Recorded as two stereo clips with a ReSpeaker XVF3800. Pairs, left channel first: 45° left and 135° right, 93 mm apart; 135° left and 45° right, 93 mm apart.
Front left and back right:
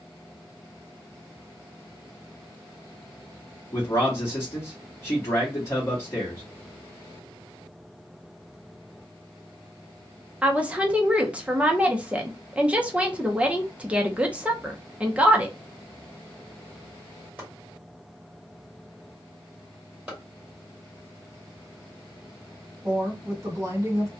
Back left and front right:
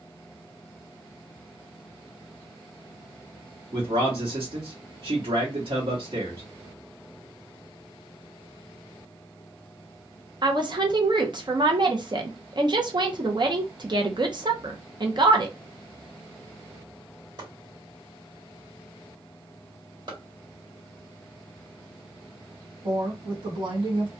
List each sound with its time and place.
3.7 s a man speaking: 10° right, 1.0 m
10.4 s a woman speaking: 60° right, 0.7 m
17.4 s chopping: 65° right, 1.7 m
22.8 s a woman speaking: 70° right, 1.5 m